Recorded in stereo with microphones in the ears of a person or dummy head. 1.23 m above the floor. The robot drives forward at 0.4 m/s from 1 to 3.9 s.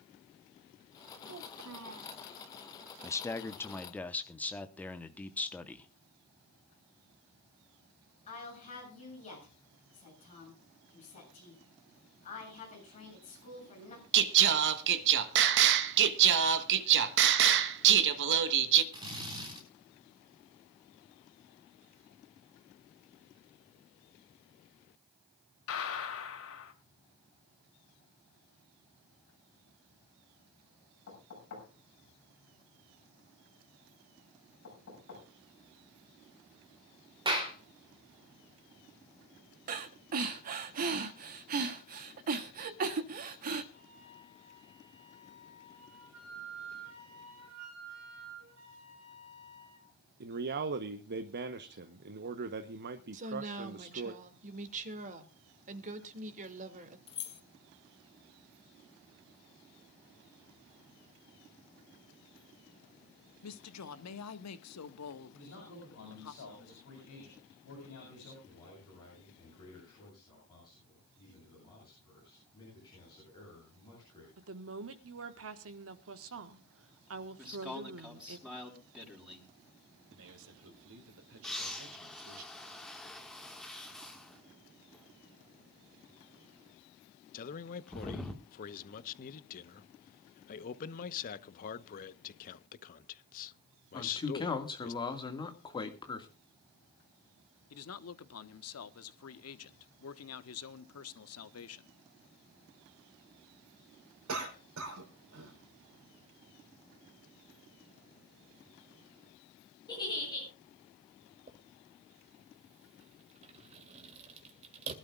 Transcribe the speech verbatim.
I staggered to my desk and sat there in a deep study. I'll have you yet, said Tom through set teeth. I haven't trained at school for nothing. Good job, good job. Good job, good job. Get below the In reality, they banished him in order that he might be so crushed now, and destroyed. So now, my child, you may cheer up and go to meet your lover. Mister John, may I make so bold? He's not looked on himself as a free agent, working out his own wide variety and greater choice now possible, even to the modest purse, make the chance of error much greater. But the moment you are passing the poisson, I will throw the room. Raskolnikov smiled bitterly. The mayor said hopefully that the petrol Tethering my pony for his much-needed dinner, I opened my sack of hard bread to count the contents. My On two counts, her laws are not quite perfect. He does not look upon himself as a free agent, working out his own personal salvation.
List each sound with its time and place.
1.3 s a child speaking: 80° right, 2 m; by 2.2 s 70° right (ahead or behind), 2 m
3.0 s a man speaking: 20° left (ahead or behind), 0.7 m; by 5.9 s 15° left (ahead or behind), 0.9 m
8.3 s a woman speaking: 45° left (ahead or behind), 8 m
14.1 s singing: 65° right (ahead or behind), 1.1 m
18.9 s a drill: 15° right (ahead or behind), 4.5 m
25.7 s a gunshot: 75° left (ahead or behind), 3.5 m
31.1 s knocking: 65° left (ahead or behind), 7 m
37.2 s a clap: 20° right (ahead or behind), 3 m
39.7 s breathing: 40° right (ahead or behind), 1.0 m
43.7 s a flute: 75° right (ahead or behind), 4.5 m
50.2 s a man speaking: 45° right (ahead or behind), 0.9 m
53.1 s a woman speaking: 45° right (ahead or behind), 2.5 m
57.1 s keys jangling: 35° left (ahead or behind), 1.2 m
63.4 s a woman speaking: 85° left, 1.5 m
65.3 s a man speaking: 75° left (ahead or behind), 7 m
68.5 s a man speaking: 30° left (ahead or behind), 9.5 m
74.4 s a woman speaking: 60° right (ahead or behind), 1.2 m
77.4 s a man speaking: 10° right (ahead or behind), 4 m
80.1 s a man speaking: 80° right, 3 m
81.4 s breathing: 10° left (ahead or behind), 1.6 m
87.3 s a man speaking: 40° left (ahead or behind), 0.9 m
93.9 s a man speaking: 30° left (ahead or behind), 1.8 m
97.7 s a man speaking: 65° left (ahead or behind), 1.1 m
104.3 s a cough: 75° right (ahead or behind), 4 m
109.9 s a giggle: 30° left (ahead or behind), 9 m
111.5 s a drawer: 40° right (ahead or behind), 1.8 m